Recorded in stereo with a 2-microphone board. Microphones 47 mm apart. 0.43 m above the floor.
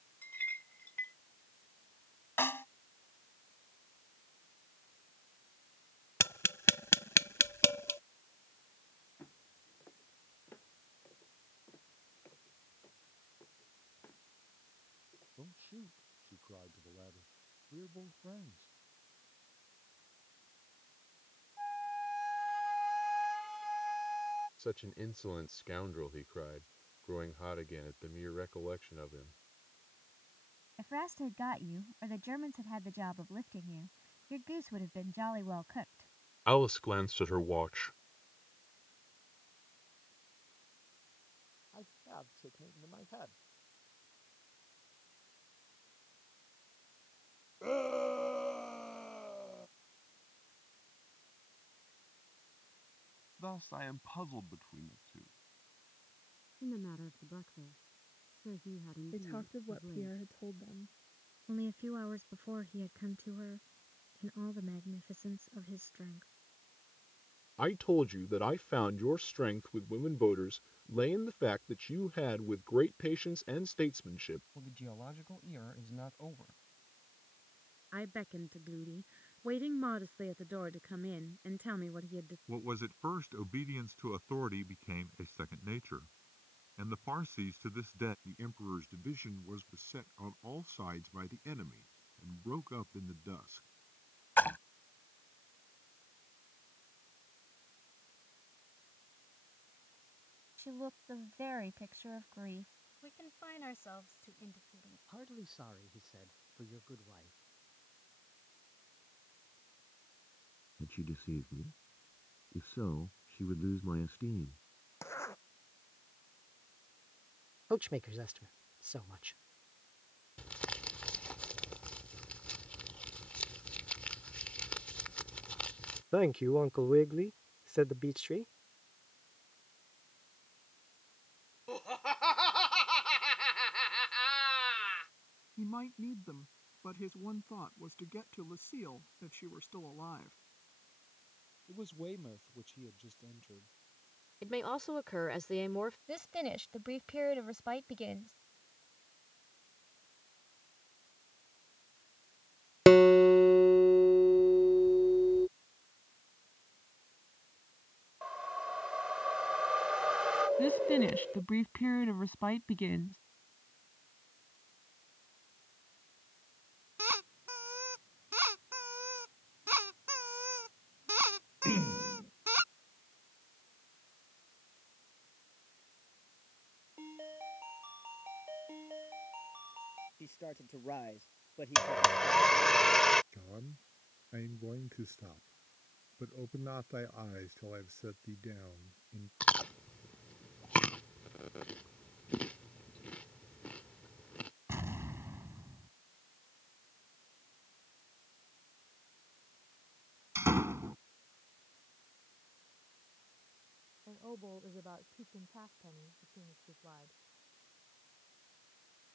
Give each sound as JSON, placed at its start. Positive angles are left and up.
{"t": 0.2, "sound": "a clink", "side_deg": 50}
{"t": 2.4, "sound": "a snare drum", "side_deg": 55}
{"t": 6.2, "sound": "tapping", "side_deg": 85}
{"t": 9.2, "sound": "footsteps", "side_deg": 50}
{"t": 15.4, "sound": "a man speaking", "side_deg": -45}
{"t": 21.6, "sound": "a flute", "side_deg": 0}
{"t": 24.6, "sound": "a man speaking", "side_deg": 15}
{"t": 30.8, "sound": "a woman speaking", "side_deg": -65}
{"t": 36.5, "sound": "a man speaking", "side_deg": 20}
{"t": 41.7, "sound": "a man speaking", "side_deg": 85}
{"t": 47.6, "sound": "a shout", "side_deg": 10}
{"t": 53.4, "sound": "a man speaking", "side_deg": 40}
{"t": 56.6, "sound": "a woman speaking", "side_deg": 50}
{"t": 59.1, "sound": "a woman speaking", "side_deg": 75}
{"t": 61.5, "sound": "a woman speaking", "side_deg": -55}
{"t": 67.6, "sound": "a man speaking", "side_deg": 25}
{"t": 74.5, "sound": "a man speaking", "side_deg": 25}
{"t": 77.9, "sound": "a woman speaking", "side_deg": -40}
{"t": 82.5, "sound": "a man speaking", "side_deg": -65}
{"t": 88.2, "sound": "a man speaking", "side_deg": -65}
{"t": 94.4, "sound": "a splash", "side_deg": 45}
{"t": 100.6, "sound": "a woman speaking", "side_deg": -65}
{"t": 103.0, "sound": "a woman speaking", "side_deg": 60}
{"t": 105.1, "sound": "a man speaking", "side_deg": -10}
{"t": 110.8, "sound": "a man speaking", "side_deg": 50}
{"t": 115.0, "sound": "a zipper", "side_deg": 80}
{"t": 117.7, "sound": "a man speaking", "side_deg": -30}
{"t": 120.4, "sound": "crumpling", "side_deg": 30}
{"t": 126.1, "sound": "a man speaking", "side_deg": -20}
{"t": 131.7, "sound": "laughter", "side_deg": 10}
{"t": 135.6, "sound": "a woman speaking", "side_deg": 55}
{"t": 141.7, "sound": "a man speaking", "side_deg": 5}
{"t": 144.4, "sound": "a woman speaking", "side_deg": 10}
{"t": 146.1, "sound": "a woman speaking", "side_deg": -15}
{"t": 152.9, "sound": "a guitar", "side_deg": 0}
{"t": 158.2, "sound": "a whoosh", "side_deg": -20}
{"t": 160.6, "sound": "a woman speaking", "side_deg": 40}
{"t": 167.0, "sound": "a squeak", "side_deg": -60}
{"t": 171.6, "sound": "throat clearing", "side_deg": 60}
{"t": 177.0, "sound": "a ringtone", "side_deg": -55}
{"t": 180.2, "sound": "a man speaking", "side_deg": 65}
{"t": 181.8, "sound": "a blender", "side_deg": 10}
{"t": 183.3, "sound": "a man speaking", "side_deg": -80}
{"t": 189.4, "sound": "chewing", "side_deg": 30}
{"t": 194.7, "sound": "an explosion", "side_deg": -80}
{"t": 200.3, "sound": "a door slam", "side_deg": -75}
{"t": 204.1, "sound": "a woman speaking", "side_deg": -55}